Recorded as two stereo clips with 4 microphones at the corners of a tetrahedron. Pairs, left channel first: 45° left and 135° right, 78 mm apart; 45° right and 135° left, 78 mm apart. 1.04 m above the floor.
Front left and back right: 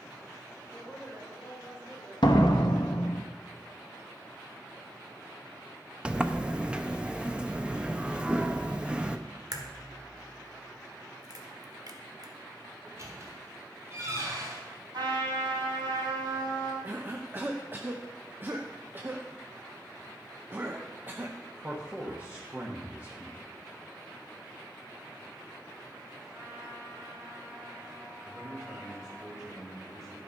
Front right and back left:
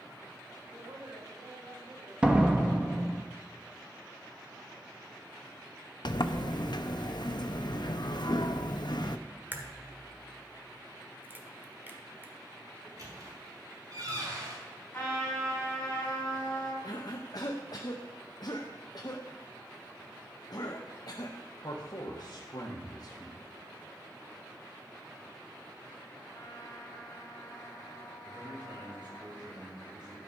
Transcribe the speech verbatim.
Part four, spring is key. Every time this portion is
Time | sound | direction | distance
0.7 | a woman speaking | 125° left | 3 m
2.2 | a door slam | 60° left | 1.0 m
6.0 | a sliding door | 60° right | 0.5 m
9.5 | a crack | 160° right | 1.2 m
12.8 | a squeak | 175° left | 3.5 m
14.9 | a trumpet | 110° right | 4 m
16.8 | a cough | 75° right | 0.6 m
21.6 | a man speaking | 65° right | 1.3 m
26.3 | a trumpet | 85° right | 2.5 m
28.2 | a man speaking | 140° left | 5 m